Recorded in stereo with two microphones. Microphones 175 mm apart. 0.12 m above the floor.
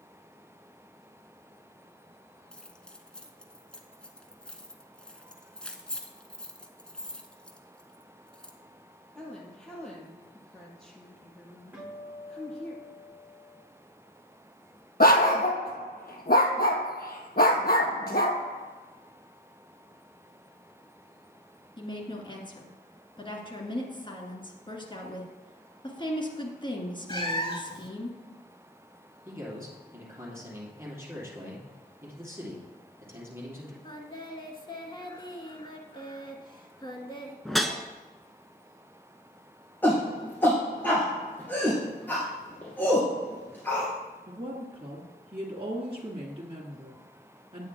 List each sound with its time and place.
2.5 s keys jangling: 5° left (ahead or behind), 0.9 m
9.2 s a woman speaking: centre (ahead or behind), 3 m
11.7 s a guitar: 10° right (ahead or behind), 4 m
15.0 s a dog barking: 60° left (ahead or behind), 1.1 m
21.8 s a woman speaking: 30° left (ahead or behind), 1.8 m
27.1 s a cat meowing: 30° left (ahead or behind), 1.0 m
29.2 s a man speaking: 15° right (ahead or behind), 3 m
33.8 s singing: 30° left (ahead or behind), 1.0 m
37.5 s a whoosh: centre (ahead or behind), 0.8 m
39.8 s a shout: 10° left (ahead or behind), 2.5 m
44.3 s a woman speaking: 30° right (ahead or behind), 1.5 m